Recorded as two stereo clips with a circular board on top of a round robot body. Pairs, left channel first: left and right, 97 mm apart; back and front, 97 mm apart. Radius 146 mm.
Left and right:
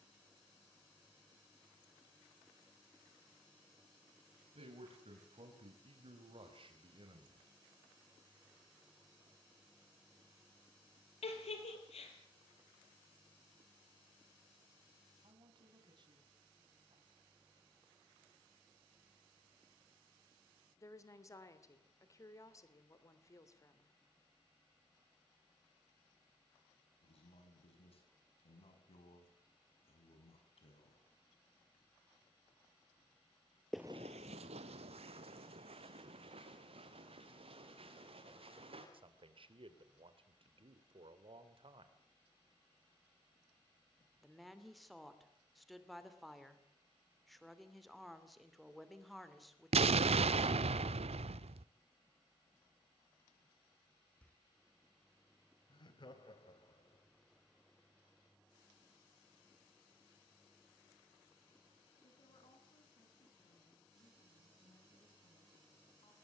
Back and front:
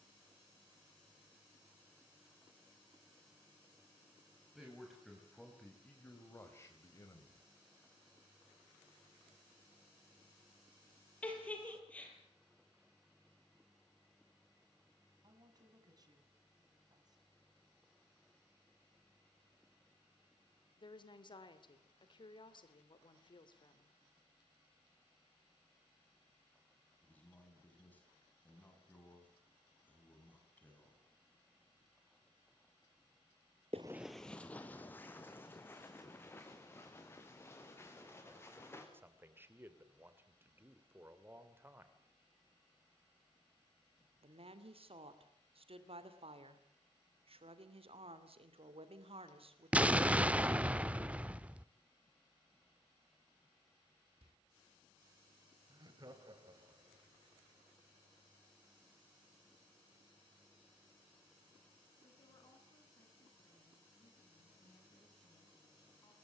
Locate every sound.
4.5 s a man speaking: 85° right, 4.5 m; by 7.5 s 130° right, 4 m
11.2 s a giggle: 105° left, 4.5 m
15.2 s a woman speaking: 50° right, 5.5 m
20.8 s a woman speaking: 145° left, 3 m
27.0 s a man speaking: 105° left, 6.5 m
33.7 s footsteps: 10° left, 0.6 m; by 38.8 s 115° right, 6.5 m
38.9 s a man speaking: 70° right, 3 m
44.2 s a woman speaking: straight ahead, 3 m
49.7 s an explosion: 80° right, 0.6 m
54.2 s a door slam: 15° left, 5 m
55.7 s laughter: 50° left, 3.5 m
62.0 s a woman speaking: 130° left, 7.5 m